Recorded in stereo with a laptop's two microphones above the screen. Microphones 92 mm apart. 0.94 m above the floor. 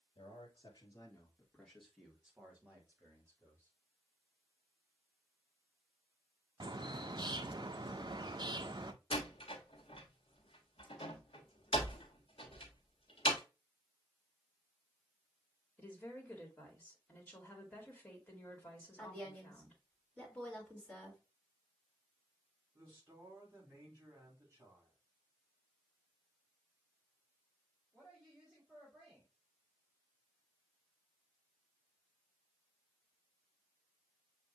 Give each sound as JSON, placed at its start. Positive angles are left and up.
{"t": 0.1, "sound": "a man speaking", "side_deg": 60, "distance_m": 1.6}
{"t": 6.6, "sound": "a bird", "side_deg": -50, "distance_m": 0.5}
{"t": 9.1, "sound": "a door slam", "side_deg": 80, "distance_m": 1.1}
{"t": 15.8, "sound": "a woman speaking", "side_deg": 20, "distance_m": 2.0}
{"t": 19.0, "sound": "a woman speaking", "side_deg": 10, "distance_m": 2.0}
{"t": 22.8, "sound": "a man speaking", "side_deg": -25, "distance_m": 3.0}
{"t": 27.9, "sound": "a woman speaking", "side_deg": 0, "distance_m": 4.0}